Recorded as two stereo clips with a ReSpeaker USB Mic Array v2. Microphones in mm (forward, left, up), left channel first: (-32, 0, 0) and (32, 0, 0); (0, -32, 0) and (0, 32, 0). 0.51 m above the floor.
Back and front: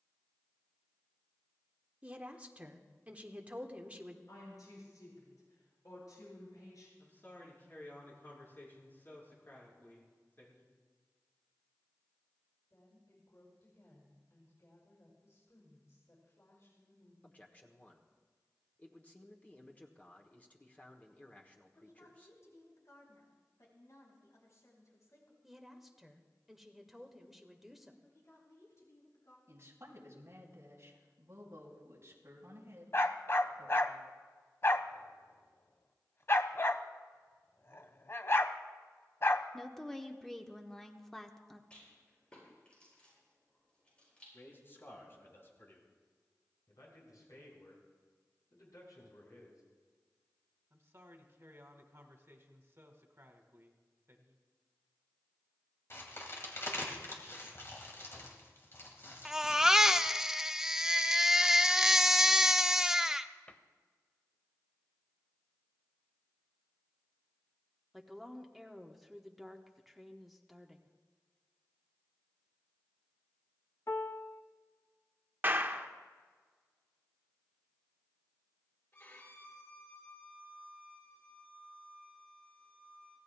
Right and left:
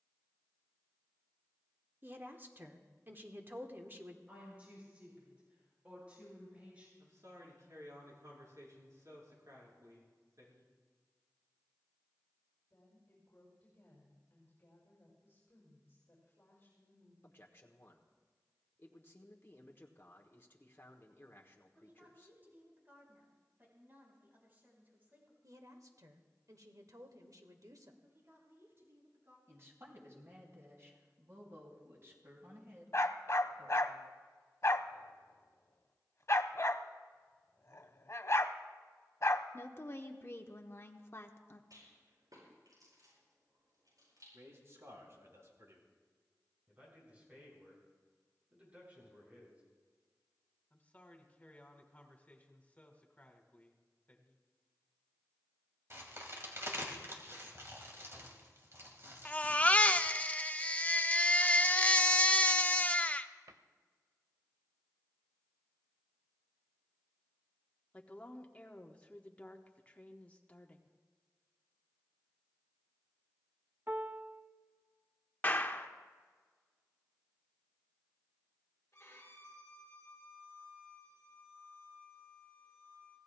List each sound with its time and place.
2.0 s a woman speaking: 60° left, 1.5 m
4.3 s a woman speaking: 160° left, 7.5 m
7.0 s a man speaking: 125° left, 6 m
12.7 s a woman speaking: 145° right, 5.5 m
17.2 s a man speaking: 130° right, 1.3 m
21.8 s a woman speaking: 145° left, 4.5 m
25.4 s a woman speaking: 85° left, 1.5 m
28.0 s a woman speaking: 135° left, 6.5 m
29.5 s a man speaking: 45° left, 3.5 m
32.9 s a dog barking: 130° right, 0.7 m
39.5 s a woman speaking: 100° right, 1.0 m
41.7 s a rattle: 105° left, 9 m
44.3 s a man speaking: 130° left, 3.5 m
46.7 s a man speaking: 155° left, 8.5 m
50.7 s a man speaking: 35° right, 1.8 m
55.9 s a crack: 135° left, 2.5 m
59.2 s a baby crying: 75° right, 0.5 m
63.5 s a cupboard door: 115° left, 0.7 m
67.9 s a woman speaking: 90° right, 0.9 m
73.9 s a piano: 140° left, 0.7 m
75.4 s a clap: 45° right, 0.9 m
78.9 s a violin: 140° right, 4 m